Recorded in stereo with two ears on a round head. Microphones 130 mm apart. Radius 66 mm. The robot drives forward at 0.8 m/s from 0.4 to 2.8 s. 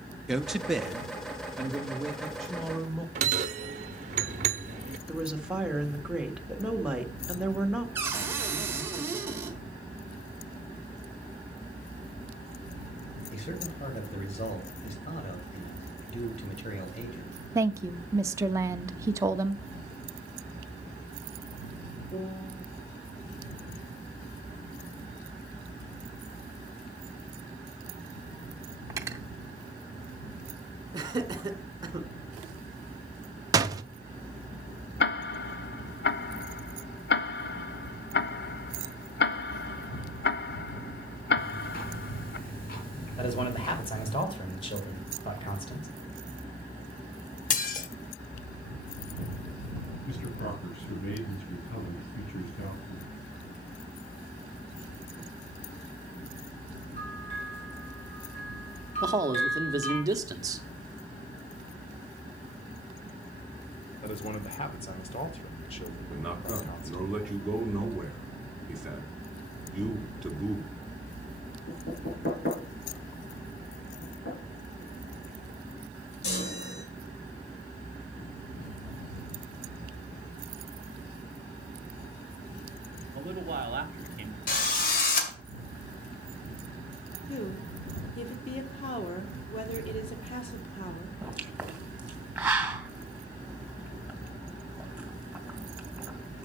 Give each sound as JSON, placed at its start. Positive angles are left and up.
{"t": 0.3, "sound": "a man speaking", "side_deg": 0, "distance_m": 0.6}
{"t": 3.1, "sound": "a bell", "side_deg": -55, "distance_m": 0.9}
{"t": 5.1, "sound": "a woman speaking", "side_deg": -5, "distance_m": 1.2}
{"t": 8.0, "sound": "a cupboard door", "side_deg": -15, "distance_m": 1.4}
{"t": 13.3, "sound": "a man speaking", "side_deg": 45, "distance_m": 3.0}
{"t": 17.6, "sound": "a woman speaking", "side_deg": -20, "distance_m": 0.6}
{"t": 22.1, "sound": "a piano", "side_deg": 50, "distance_m": 2.0}
{"t": 28.9, "sound": "cutlery clinking", "side_deg": -20, "distance_m": 0.6}
{"t": 30.9, "sound": "laughter", "side_deg": -25, "distance_m": 1.8}
{"t": 33.5, "sound": "a door slam", "side_deg": -25, "distance_m": 0.6}
{"t": 35.0, "sound": "ticking", "side_deg": 80, "distance_m": 0.6}
{"t": 41.4, "sound": "ticking", "side_deg": 70, "distance_m": 3.5}
{"t": 43.2, "sound": "a man speaking", "side_deg": 40, "distance_m": 2.5}
{"t": 47.5, "sound": "dishes clattering", "side_deg": 55, "distance_m": 1.0}
{"t": 50.0, "sound": "a man speaking", "side_deg": 80, "distance_m": 5.0}
{"t": 57.0, "sound": "a bell", "side_deg": 50, "distance_m": 2.5}
{"t": 59.0, "sound": "a man speaking", "side_deg": -25, "distance_m": 1.1}
{"t": 64.0, "sound": "a man speaking", "side_deg": 45, "distance_m": 1.6}
{"t": 66.1, "sound": "a man speaking", "side_deg": 0, "distance_m": 1.7}
{"t": 71.7, "sound": "knocking", "side_deg": 85, "distance_m": 5.5}
{"t": 76.2, "sound": "a chime", "side_deg": 85, "distance_m": 4.0}
{"t": 83.2, "sound": "a man speaking", "side_deg": -55, "distance_m": 1.1}
{"t": 84.5, "sound": "a drill", "side_deg": 60, "distance_m": 2.5}
{"t": 87.3, "sound": "a woman speaking", "side_deg": 40, "distance_m": 1.4}
{"t": 91.2, "sound": "a pop", "side_deg": -10, "distance_m": 2.5}